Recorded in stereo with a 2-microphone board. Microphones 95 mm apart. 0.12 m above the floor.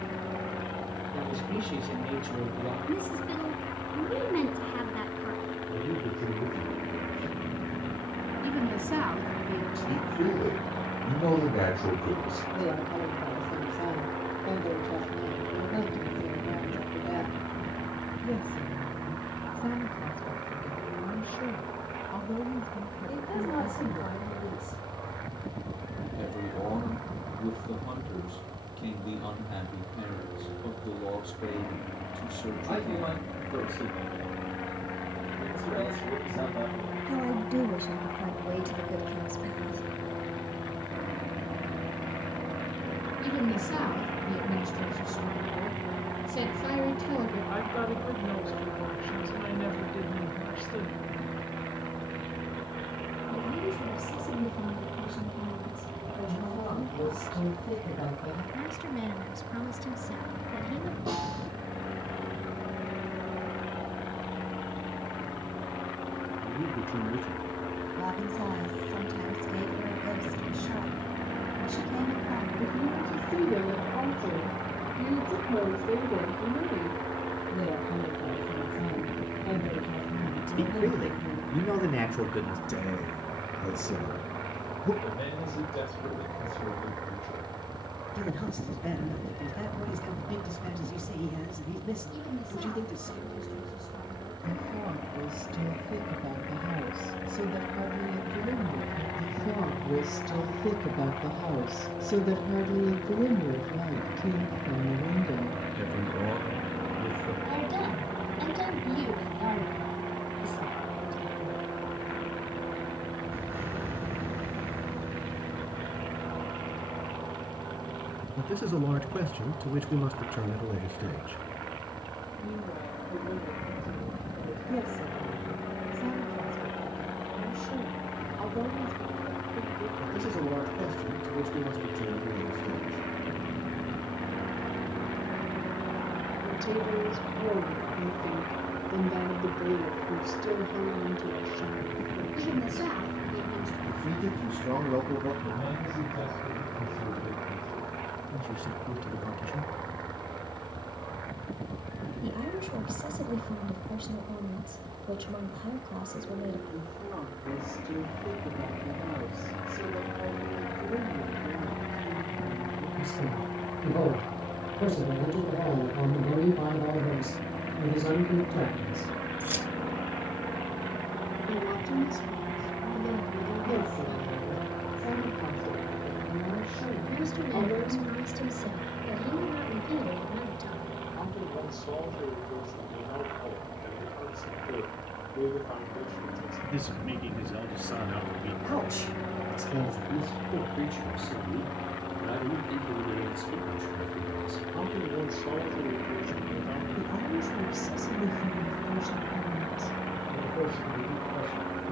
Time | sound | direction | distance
1.1 | a man speaking | 15° right (ahead or behind) | 3.5 m
2.9 | a woman speaking | 15° left (ahead or behind) | 1.1 m
5.7 | a man speaking | 60° left (ahead or behind) | 6.5 m
8.4 | a woman speaking | 20° right (ahead or behind) | 1.1 m
9.8 | a man speaking | 80° left | 8.5 m
12.5 | a woman speaking | 45° left (ahead or behind) | 4.5 m
18.2 | a woman speaking | 15° left (ahead or behind) | 1.2 m
23.1 | a woman speaking | 80° left | 8 m
26.2 | a man speaking | 55° left (ahead or behind) | 3.5 m
32.7 | a man speaking | 25° left (ahead or behind) | 3.5 m
37.0 | a woman speaking | 20° right (ahead or behind) | 1.6 m
43.2 | a woman speaking | 45° left (ahead or behind) | 2.5 m
47.5 | a woman speaking | 15° left (ahead or behind) | 1.2 m
53.3 | a woman speaking | 65° left (ahead or behind) | 6 m
56.3 | a woman speaking | 75° left (ahead or behind) | 9 m
58.5 | a woman speaking | centre (ahead or behind) | 1.4 m
61.1 | a snare drum | 45° right (ahead or behind) | 4 m
66.4 | a man speaking | 25° left (ahead or behind) | 1.1 m
68.0 | a woman speaking | 10° left (ahead or behind) | 5.5 m
72.6 | a woman speaking | 15° left (ahead or behind) | 4 m
77.5 | a woman speaking | 60° left (ahead or behind) | 9 m
80.5 | a man speaking | 20° left (ahead or behind) | 1.1 m
82.7 | a man speaking | 30° left (ahead or behind) | 1.6 m
85.0 | a man speaking | 80° left | 7 m
88.2 | a man speaking | 10° left (ahead or behind) | 2.0 m
92.1 | a woman speaking | 50° left (ahead or behind) | 6 m
94.4 | a woman speaking | 55° right (ahead or behind) | 2 m
99.2 | a woman speaking | 45° left (ahead or behind) | 2.5 m
105.8 | a man speaking | 15° right (ahead or behind) | 1.2 m
107.5 | a woman speaking | 60° right (ahead or behind) | 4 m
113.3 | an explosion | 20° right (ahead or behind) | 1.6 m
118.4 | a man speaking | 20° right (ahead or behind) | 1.1 m
122.4 | a woman speaking | 75° left (ahead or behind) | 7.5 m
124.7 | a woman speaking | 10° left (ahead or behind) | 4.5 m
130.0 | a man speaking | 20° right (ahead or behind) | 3.5 m
136.4 | a woman speaking | 35° right (ahead or behind) | 3 m
142.3 | a woman speaking | 40° right (ahead or behind) | 1.9 m
143.9 | a man speaking | 15° right (ahead or behind) | 1.8 m
145.4 | a man speaking | 70° left (ahead or behind) | 6 m
148.3 | a man speaking | 15° right (ahead or behind) | 1.5 m
152.2 | a woman speaking | 55° right (ahead or behind) | 2 m
156.7 | a woman speaking | 20° right (ahead or behind) | 5 m
163.0 | a man speaking | 75° left (ahead or behind) | 5 m
169.4 | keys jangling | 20° right (ahead or behind) | 0.9 m
171.5 | a woman speaking | 50° left (ahead or behind) | 3 m
173.6 | a woman speaking | 70° left (ahead or behind) | 3.5 m
177.1 | a woman speaking | 45° right (ahead or behind) | 2.5 m
181.2 | a man speaking | 50° left (ahead or behind) | 4.5 m
186.7 | a man speaking | 15° right (ahead or behind) | 1.1 m
188.6 | a man speaking | 35° left (ahead or behind) | 4.5 m
190.1 | a man speaking | 70° left (ahead or behind) | 3.5 m
194.7 | a man speaking | 10° right (ahead or behind) | 2.5 m
196.9 | a woman speaking | 45° left (ahead or behind) | 5 m
200.3 | a man speaking | 60° left (ahead or behind) | 6.5 m